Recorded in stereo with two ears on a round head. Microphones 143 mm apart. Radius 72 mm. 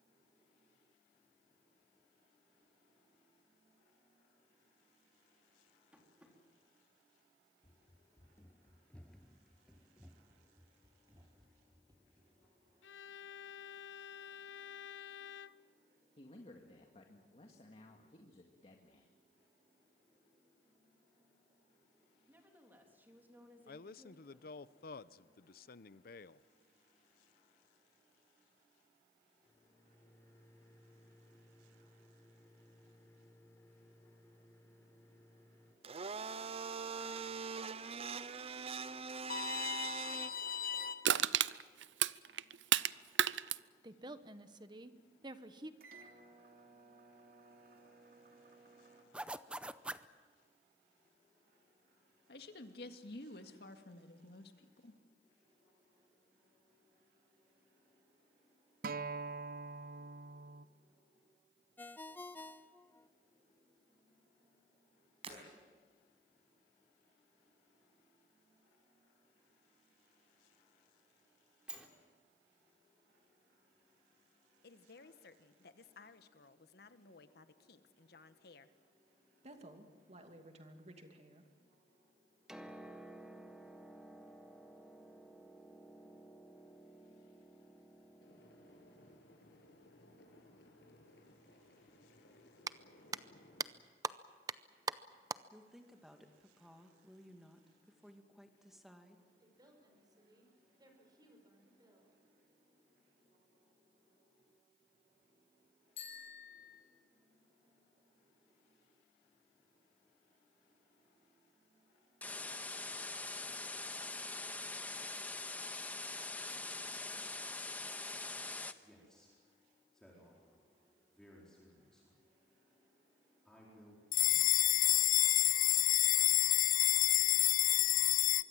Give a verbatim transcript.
He lingered a bit, but in less than an hour, he was a dead man. Nevertheless, she was known as... I listened to the dull thuds of the descending bale. They built in a city, therefore he... I should have guessed you as far from it as most people. It is very certain that this Irish girl was not annoyed by the kinks in John's hair. Bethel, lightly returned Richard Hare. You'll think about it, Papa, will you not, before you quite decide? They built in a city, therefore he was on the hill. Yes, said Oliver, very seriously. I will...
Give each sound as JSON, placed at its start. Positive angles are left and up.
{"t": 5.9, "sound": "tapping", "side_deg": -10, "distance_m": 4.0}
{"t": 7.6, "sound": "running footsteps", "side_deg": 30, "distance_m": 1.8}
{"t": 12.8, "sound": "a violin", "side_deg": 80, "distance_m": 0.6}
{"t": 16.2, "sound": "a man speaking", "side_deg": 40, "distance_m": 2.0}
{"t": 22.3, "sound": "a woman speaking", "side_deg": -10, "distance_m": 3.5}
{"t": 23.7, "sound": "a man speaking", "side_deg": 60, "distance_m": 0.8}
{"t": 29.4, "sound": "a microwave", "side_deg": 20, "distance_m": 3.5}
{"t": 35.8, "sound": "a blender", "side_deg": -35, "distance_m": 0.6}
{"t": 39.3, "sound": "a violin", "side_deg": 55, "distance_m": 1.6}
{"t": 41.0, "sound": "crushing", "side_deg": -85, "distance_m": 0.6}
{"t": 43.8, "sound": "a woman speaking", "side_deg": -25, "distance_m": 1.1}
{"t": 45.8, "sound": "a microwave", "side_deg": -60, "distance_m": 3.0}
{"t": 49.1, "sound": "a zipper", "side_deg": -5, "distance_m": 0.7}
{"t": 52.3, "sound": "a woman speaking", "side_deg": 65, "distance_m": 2.0}
{"t": 58.8, "sound": "a guitar", "side_deg": -60, "distance_m": 0.7}
{"t": 61.8, "sound": "a ringtone", "side_deg": 10, "distance_m": 0.8}
{"t": 65.2, "sound": "breaking glass", "side_deg": -35, "distance_m": 4.5}
{"t": 71.7, "sound": "a sliding door", "side_deg": -5, "distance_m": 3.5}
{"t": 74.6, "sound": "a woman speaking", "side_deg": 70, "distance_m": 1.4}
{"t": 79.4, "sound": "a woman speaking", "side_deg": -40, "distance_m": 2.5}
{"t": 82.5, "sound": "a piano", "side_deg": -5, "distance_m": 1.6}
{"t": 88.2, "sound": "boiling", "side_deg": 75, "distance_m": 5.5}
{"t": 92.7, "sound": "a clap", "side_deg": -20, "distance_m": 0.6}
{"t": 95.5, "sound": "a woman speaking", "side_deg": 0, "distance_m": 2.0}
{"t": 99.4, "sound": "a woman speaking", "side_deg": -25, "distance_m": 5.5}
{"t": 106.0, "sound": "a bicycle bell", "side_deg": 40, "distance_m": 6.0}
{"t": 112.2, "sound": "a hiss", "side_deg": 10, "distance_m": 0.9}
{"t": 118.8, "sound": "a man speaking", "side_deg": 5, "distance_m": 4.5}
{"t": 124.1, "sound": "a bell", "side_deg": 55, "distance_m": 0.6}